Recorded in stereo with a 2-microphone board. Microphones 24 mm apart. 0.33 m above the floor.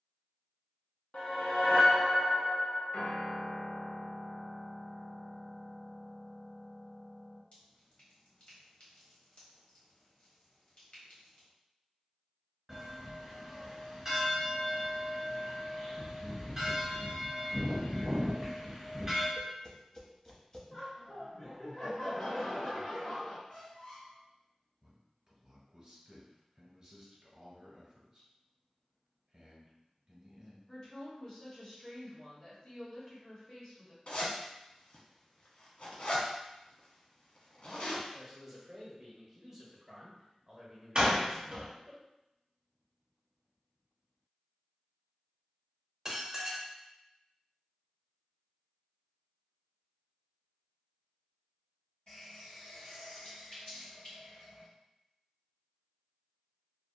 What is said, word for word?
But luck was stiff and resisted all her efforts, and in the end... Her tone was such a strange one that Thea lifted her face with a... Percy was afraid of being accused of the crime, while there being a very possible...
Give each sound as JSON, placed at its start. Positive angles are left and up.
{"t": 1.1, "sound": "a whoosh", "side_deg": 60, "distance_m": 0.7}
{"t": 2.9, "sound": "a piano", "side_deg": 45, "distance_m": 1.0}
{"t": 7.5, "sound": "dripping", "side_deg": 50, "distance_m": 1.0}
{"t": 12.7, "sound": "a bell", "side_deg": -15, "distance_m": 1.3}
{"t": 19.4, "sound": "tapping", "side_deg": 30, "distance_m": 0.6}
{"t": 20.7, "sound": "laughter", "side_deg": 20, "distance_m": 1.0}
{"t": 23.5, "sound": "a squeak", "side_deg": 50, "distance_m": 1.5}
{"t": 24.8, "sound": "a man speaking", "side_deg": -25, "distance_m": 1.3}
{"t": 30.7, "sound": "a woman speaking", "side_deg": 30, "distance_m": 1.1}
{"t": 34.1, "sound": "a zipper", "side_deg": 60, "distance_m": 0.7}
{"t": 38.1, "sound": "a man speaking", "side_deg": -15, "distance_m": 1.0}
{"t": 41.0, "sound": "a door slam", "side_deg": -40, "distance_m": 0.9}
{"t": 46.0, "sound": "dishes clattering", "side_deg": -20, "distance_m": 0.5}
{"t": 52.1, "sound": "a running tap", "side_deg": 60, "distance_m": 1.5}